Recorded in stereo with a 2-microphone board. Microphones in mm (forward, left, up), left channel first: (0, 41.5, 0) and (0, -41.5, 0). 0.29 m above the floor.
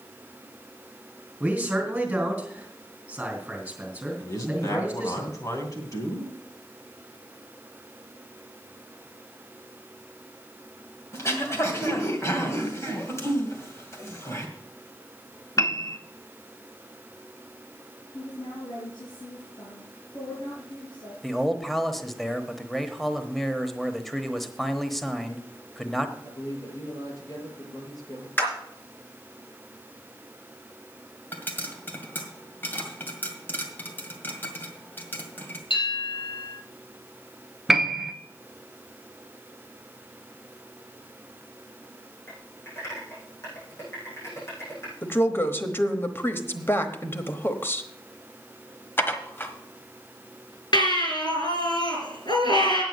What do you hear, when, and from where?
1.4 s a man speaking: 15° right (ahead or behind), 3.5 m
4.2 s a man speaking: 45° left (ahead or behind), 2.5 m
11.1 s throat clearing: 35° left (ahead or behind), 2 m
15.6 s a piano: 45° left (ahead or behind), 0.8 m
18.1 s a woman speaking: 55° left (ahead or behind), 4 m
21.2 s a man speaking: 5° left (ahead or behind), 1.0 m
26.2 s a man speaking: 55° left (ahead or behind), 7 m
28.4 s a clap: 25° left (ahead or behind), 3.5 m
31.3 s a pop: 25° left (ahead or behind), 2.0 m
35.7 s a bell: 80° left, 3.5 m
37.7 s a piano: 5° right (ahead or behind), 0.9 m
42.3 s typing on a keyboard: 30° left (ahead or behind), 6.5 m
45.0 s a woman speaking: 25° left (ahead or behind), 1.1 m
49.0 s dishes clattering: 25° left (ahead or behind), 1.1 m
50.7 s a baby crying: 65° left (ahead or behind), 3.5 m